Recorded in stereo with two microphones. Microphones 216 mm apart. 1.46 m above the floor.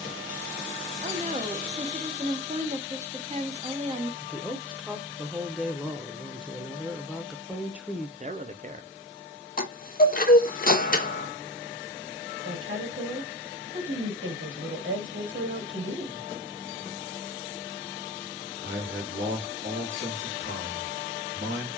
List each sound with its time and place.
1.0 s a woman speaking: 30° right (ahead or behind), 0.8 m
4.2 s a woman speaking: 5° right (ahead or behind), 0.6 m
8.2 s a man speaking: 35° right (ahead or behind), 0.6 m
9.6 s a chime: 40° left (ahead or behind), 0.6 m
12.4 s a woman speaking: 70° right (ahead or behind), 2.0 m
18.6 s a man speaking: 65° right (ahead or behind), 1.7 m